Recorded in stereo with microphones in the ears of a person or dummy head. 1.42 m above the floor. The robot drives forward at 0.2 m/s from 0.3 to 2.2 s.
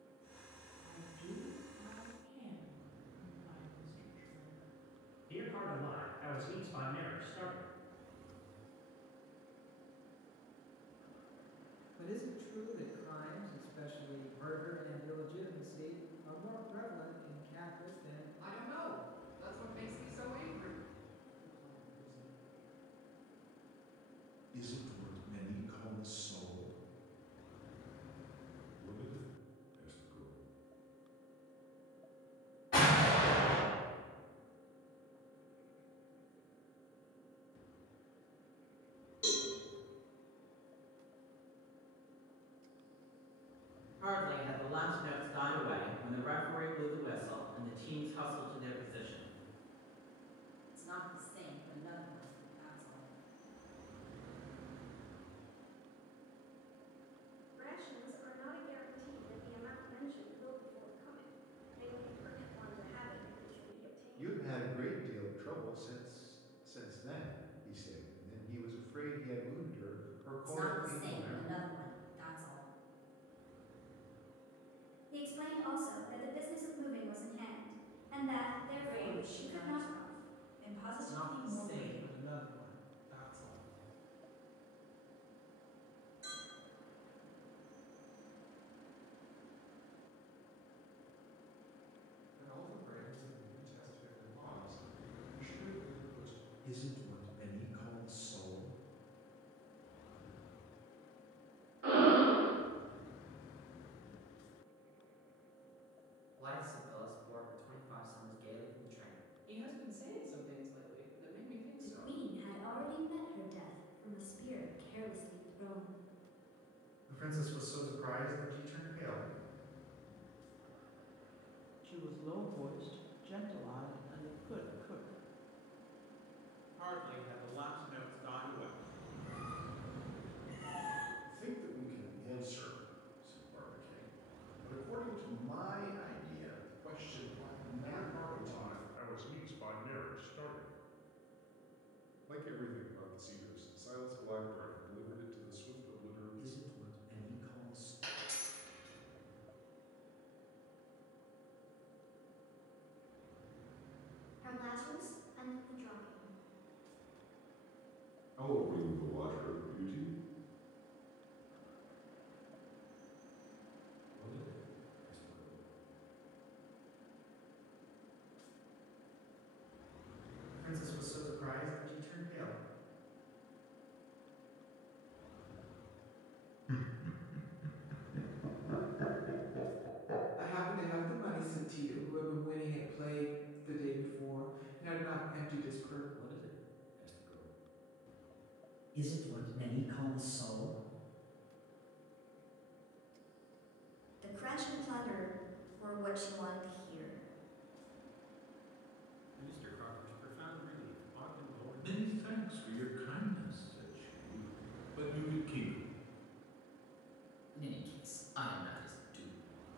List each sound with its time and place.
0.8 s a woman speaking: 45° right (ahead or behind), 0.6 m; by 4.7 s 30° right (ahead or behind), 0.8 m
5.3 s a man speaking: 10° left (ahead or behind), 1.5 m
12.0 s a man speaking: 55° left (ahead or behind), 0.8 m
18.4 s a woman speaking: 65° right (ahead or behind), 1.0 m
24.5 s a man speaking: 70° right (ahead or behind), 1.1 m
28.8 s a man speaking: 10° right (ahead or behind), 1.1 m
32.7 s an explosion: 40° left (ahead or behind), 0.9 m
39.2 s a cowbell: 10° left (ahead or behind), 1.6 m
44.0 s a woman speaking: 65° right (ahead or behind), 1.8 m
50.8 s a woman speaking: 10° right (ahead or behind), 1.5 m
57.5 s a woman speaking: 50° right (ahead or behind), 2.0 m
64.2 s a man speaking: 5° right (ahead or behind), 0.9 m
70.5 s a woman speaking: 20° right (ahead or behind), 1.7 m
75.1 s a woman speaking: 35° right (ahead or behind), 1.1 m
78.8 s a woman speaking: 65° right (ahead or behind), 1.7 m
81.0 s a woman speaking: 45° right (ahead or behind), 1.8 m
86.2 s a clink: 40° right (ahead or behind), 2.0 m
92.4 s a man speaking: 35° right (ahead or behind), 1.2 m
96.6 s a man speaking: 40° left (ahead or behind), 1.0 m
101.8 s breathing: 55° right (ahead or behind), 0.8 m
106.4 s a man speaking: 70° right (ahead or behind), 1.5 m
109.5 s a woman speaking: 70° right (ahead or behind), 1.6 m
111.8 s a woman speaking: 60° left (ahead or behind), 0.7 m
117.1 s a man speaking: 45° right (ahead or behind), 1.4 m
121.8 s a woman speaking: 5° right (ahead or behind), 0.5 m
126.8 s a woman speaking: 35° right (ahead or behind), 0.6 m
128.8 s a squeak: 40° left (ahead or behind), 0.8 m
131.2 s a man speaking: 40° right (ahead or behind), 1.2 m
137.8 s a man speaking: 25° left (ahead or behind), 0.5 m
142.3 s a man speaking: 45° right (ahead or behind), 0.6 m
146.4 s a man speaking: 75° right (ahead or behind), 1.4 m
148.0 s a dropped coin: 25° right (ahead or behind), 1.8 m
154.4 s a woman speaking: 20° left (ahead or behind), 1.1 m
158.4 s a man speaking: 30° right (ahead or behind), 1.9 m
164.1 s a man speaking: 70° right (ahead or behind), 1.4 m
170.5 s a man speaking: 75° right (ahead or behind), 1.2 m
176.7 s laughter: 80° left, 0.8 m
180.4 s a woman speaking: 45° left (ahead or behind), 0.8 m
186.1 s a man speaking: 80° right, 1.0 m
188.9 s a man speaking: 35° right (ahead or behind), 2.0 m
194.2 s a woman speaking: 70° right (ahead or behind), 0.8 m
199.4 s a man speaking: 50° right (ahead or behind), 0.6 m
201.7 s a man speaking: 80° right, 0.8 m
207.6 s a man speaking: 45° left (ahead or behind), 0.8 m